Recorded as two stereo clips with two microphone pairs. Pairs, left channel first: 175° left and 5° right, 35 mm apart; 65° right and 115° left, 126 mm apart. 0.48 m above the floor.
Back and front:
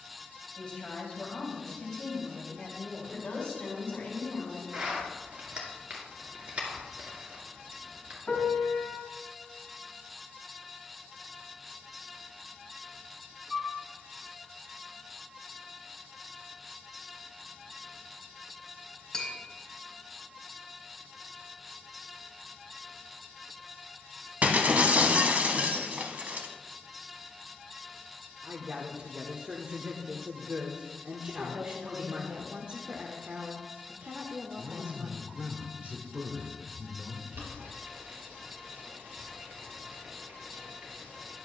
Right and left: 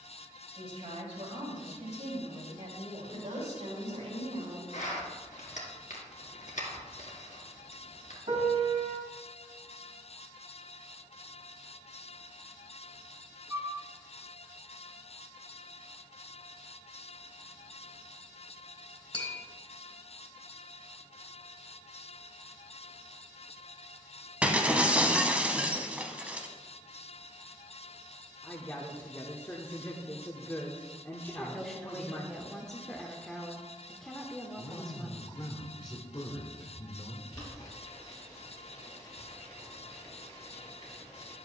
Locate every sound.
0.6 s a woman speaking: 105° left, 3 m
3.1 s a woman speaking: 120° left, 3 m
4.7 s a zipper: 60° right, 1.9 m
8.3 s a piano: 125° left, 2.5 m
13.5 s a flute: 80° left, 1.3 m
19.1 s tapping: 110° right, 1.8 m
24.4 s breaking glass: 35° left, 0.8 m
28.4 s a man speaking: straight ahead, 0.8 m
31.3 s a woman speaking: 20° left, 0.9 m
34.6 s a man speaking: 20° right, 1.3 m
37.3 s boiling: 5° right, 3.5 m